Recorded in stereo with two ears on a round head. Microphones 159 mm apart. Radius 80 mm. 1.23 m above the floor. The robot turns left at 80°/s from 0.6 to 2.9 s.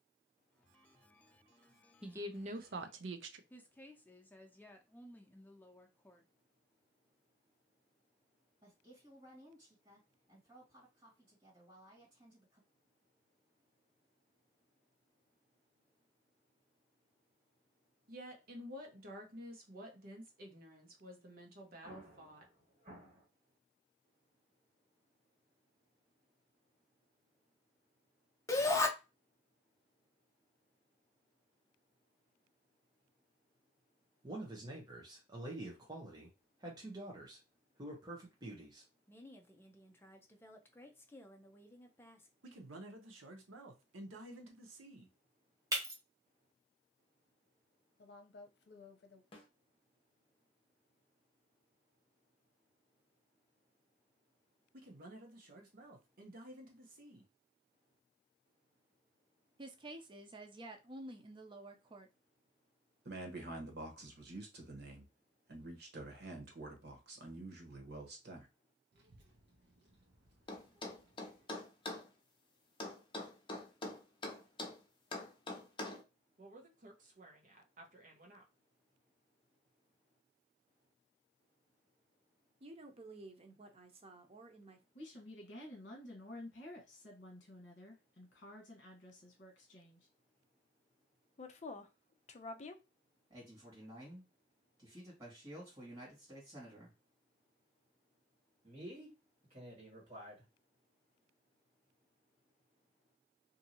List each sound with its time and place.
2.0 s a woman speaking: 5° right, 0.5 m; by 3.4 s 75° right, 0.5 m
3.5 s a woman speaking: 10° left (ahead or behind), 0.5 m
8.6 s a woman speaking: 25° right (ahead or behind), 2 m
18.1 s a woman speaking: 55° right (ahead or behind), 1.0 m
21.8 s an explosion: 45° right (ahead or behind), 1.7 m
28.5 s a shout: 15° left (ahead or behind), 0.6 m
34.2 s a man speaking: 20° right (ahead or behind), 0.8 m
39.1 s a woman speaking: 15° left (ahead or behind), 0.6 m
42.4 s a man speaking: 80° right, 0.8 m
45.7 s breaking glass: 20° right (ahead or behind), 1.1 m
48.0 s a woman speaking: 65° left (ahead or behind), 0.7 m
49.3 s a snare drum: 30° left (ahead or behind), 1.0 m
54.7 s a man speaking: 50° right (ahead or behind), 0.8 m
59.6 s a woman speaking: 25° right (ahead or behind), 0.5 m
63.0 s a man speaking: 60° right (ahead or behind), 1.0 m
68.9 s a child speaking: 60° right (ahead or behind), 0.6 m
70.5 s a thud: 25° left (ahead or behind), 0.7 m
76.4 s a woman speaking: 45° right (ahead or behind), 0.9 m
82.6 s a woman speaking: 35° right (ahead or behind), 0.6 m
85.0 s a woman speaking: 60° left (ahead or behind), 1.1 m
91.4 s a woman speaking: 40° left (ahead or behind), 0.5 m
93.3 s a man speaking: 30° right (ahead or behind), 2 m
98.6 s a man speaking: 30° right (ahead or behind), 1.9 m